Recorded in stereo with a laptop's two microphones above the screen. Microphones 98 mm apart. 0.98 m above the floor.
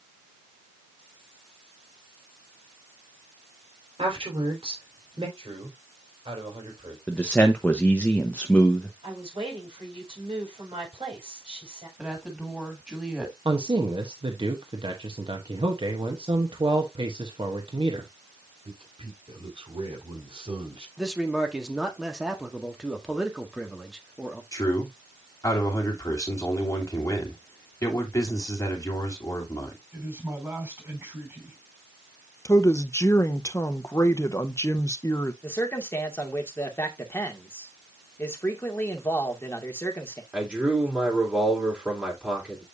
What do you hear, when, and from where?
4.0 s a woman speaking: 75° right (ahead or behind), 3.5 m
5.4 s a man speaking: 70° right (ahead or behind), 4.5 m
7.1 s a man speaking: 15° left (ahead or behind), 0.7 m
9.0 s a woman speaking: 60° right (ahead or behind), 6.5 m
12.0 s a woman speaking: 5° right (ahead or behind), 2 m
13.4 s a man speaking: 55° right (ahead or behind), 1.0 m
18.6 s a man speaking: 65° right (ahead or behind), 5 m
21.0 s a man speaking: 5° right (ahead or behind), 1.8 m
24.5 s a man speaking: 35° left (ahead or behind), 3 m
29.9 s a man speaking: 25° right (ahead or behind), 5 m
32.5 s a woman speaking: 30° left (ahead or behind), 0.8 m
35.4 s a man speaking: 25° left (ahead or behind), 2 m
40.3 s a man speaking: 15° right (ahead or behind), 3.5 m